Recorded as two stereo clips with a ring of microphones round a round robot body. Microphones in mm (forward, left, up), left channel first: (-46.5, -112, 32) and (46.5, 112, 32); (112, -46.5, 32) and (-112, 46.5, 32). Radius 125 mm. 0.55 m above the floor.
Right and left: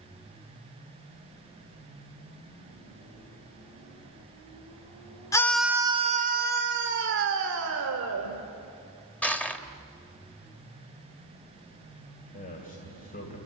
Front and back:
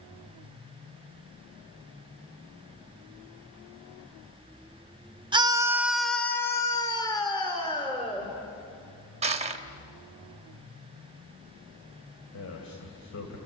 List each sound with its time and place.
5.3 s a scream: 170° right, 1.2 m; by 8.3 s 45° left, 3 m
9.2 s crushing: 170° left, 1.2 m
12.3 s a man speaking: 55° right, 3 m